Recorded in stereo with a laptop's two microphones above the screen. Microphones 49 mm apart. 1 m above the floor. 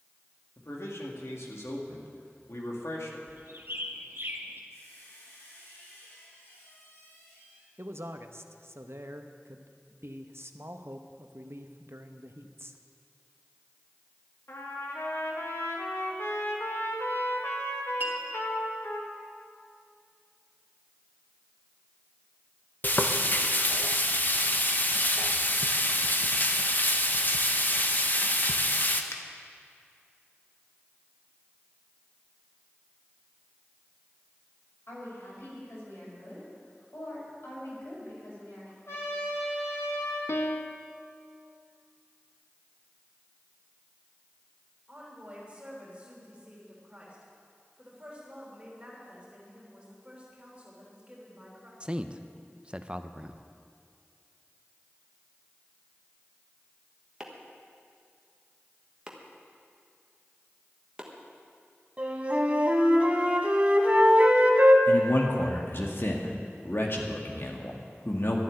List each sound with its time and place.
0.6 s a man speaking: 70° left (ahead or behind), 2 m
3.3 s a bird: 55° right (ahead or behind), 1.4 m
4.7 s a squeak: 80° left, 6 m
7.8 s a man speaking: 60° right (ahead or behind), 0.8 m
14.5 s a trumpet: 65° left (ahead or behind), 1.7 m
18.0 s a clink: 40° right (ahead or behind), 3 m
22.8 s frying: 40° left (ahead or behind), 0.7 m
29.1 s a finger snap: 70° left (ahead or behind), 0.9 m
34.9 s a woman speaking: 65° left (ahead or behind), 5.5 m
38.9 s a trumpet: 65° left (ahead or behind), 4 m
40.3 s a piano: 60° left (ahead or behind), 0.8 m
44.9 s a woman speaking: 20° right (ahead or behind), 3.5 m
51.8 s a man speaking: 20° right (ahead or behind), 0.5 m
57.2 s chopping: 20° right (ahead or behind), 1.3 m
62.0 s a flute: 30° right (ahead or behind), 1.2 m
64.9 s a man speaking: 55° left (ahead or behind), 1.9 m